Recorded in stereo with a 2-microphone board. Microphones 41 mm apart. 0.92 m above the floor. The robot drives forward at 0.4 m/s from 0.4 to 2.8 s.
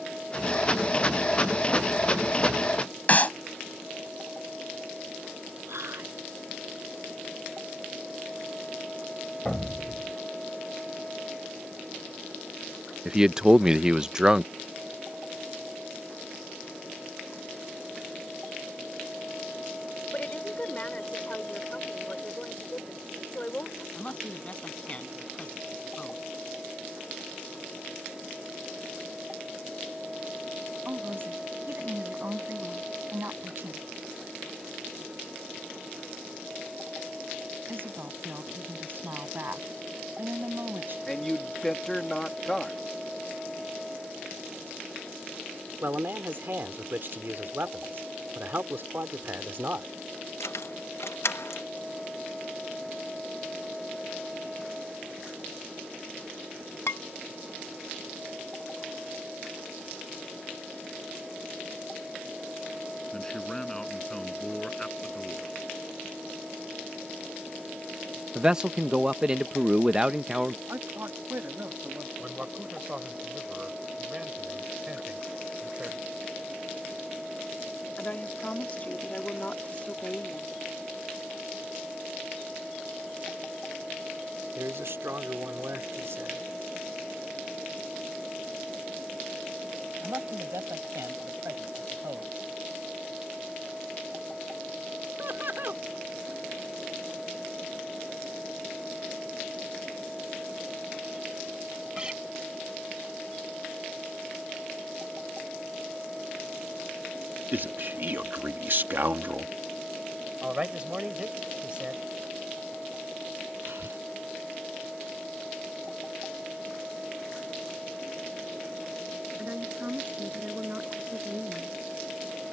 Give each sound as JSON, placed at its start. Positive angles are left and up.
{"t": 3.1, "sound": "a clap", "side_deg": 40}
{"t": 5.7, "sound": "whispering", "side_deg": -70}
{"t": 9.4, "sound": "an explosion", "side_deg": 0}
{"t": 13.1, "sound": "a man speaking", "side_deg": -15}
{"t": 20.1, "sound": "a woman speaking", "side_deg": 30}
{"t": 23.9, "sound": "a man speaking", "side_deg": 30}
{"t": 30.9, "sound": "a woman speaking", "side_deg": -55}
{"t": 37.7, "sound": "a woman speaking", "side_deg": -50}
{"t": 41.1, "sound": "a man speaking", "side_deg": 10}
{"t": 45.8, "sound": "a man speaking", "side_deg": -60}
{"t": 50.4, "sound": "keys jangling", "side_deg": 80}
{"t": 56.9, "sound": "dishes clattering", "side_deg": 80}
{"t": 63.1, "sound": "a man speaking", "side_deg": 15}
{"t": 68.3, "sound": "a man speaking", "side_deg": -20}
{"t": 70.7, "sound": "a man speaking", "side_deg": -65}
{"t": 72.2, "sound": "a man speaking", "side_deg": -25}
{"t": 78.0, "sound": "a woman speaking", "side_deg": 35}
{"t": 84.5, "sound": "a man speaking", "side_deg": -75}
{"t": 90.0, "sound": "a man speaking", "side_deg": -80}
{"t": 95.2, "sound": "laughter", "side_deg": -60}
{"t": 102.0, "sound": "a guitar", "side_deg": -20}
{"t": 107.5, "sound": "a man speaking", "side_deg": -50}
{"t": 110.4, "sound": "a man speaking", "side_deg": -25}
{"t": 113.6, "sound": "breathing", "side_deg": -60}
{"t": 119.4, "sound": "a woman speaking", "side_deg": -40}